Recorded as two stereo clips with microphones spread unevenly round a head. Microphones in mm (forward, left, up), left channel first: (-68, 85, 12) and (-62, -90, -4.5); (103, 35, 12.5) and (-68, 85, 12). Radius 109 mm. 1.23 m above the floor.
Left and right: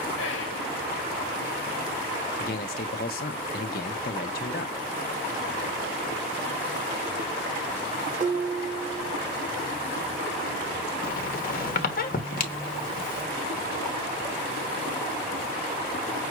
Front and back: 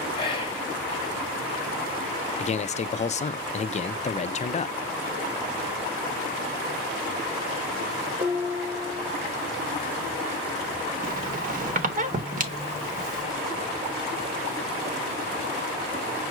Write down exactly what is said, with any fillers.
Again, it stayed the whole sun, and again, the red turned up.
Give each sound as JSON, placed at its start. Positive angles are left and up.
{"t": 0.2, "sound": "whispering", "azimuth_deg": 50, "distance_m": 0.6}
{"t": 2.4, "sound": "a man speaking", "azimuth_deg": 40, "distance_m": 0.5}
{"t": 8.2, "sound": "dishes clattering", "azimuth_deg": -135, "distance_m": 1.4}
{"t": 11.0, "sound": "a squeak", "azimuth_deg": 125, "distance_m": 1.0}